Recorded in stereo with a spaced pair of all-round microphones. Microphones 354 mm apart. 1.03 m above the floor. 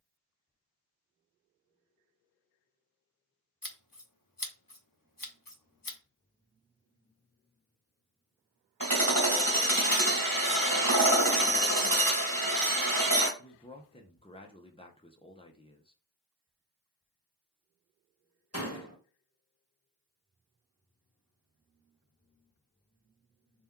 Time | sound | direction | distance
3.6 | scissors | 65° left (ahead or behind) | 0.8 m
8.8 | hammering | 65° right (ahead or behind) | 1.2 m
13.4 | a man speaking | 15° left (ahead or behind) | 0.5 m
18.5 | a door slam | 45° left (ahead or behind) | 1.1 m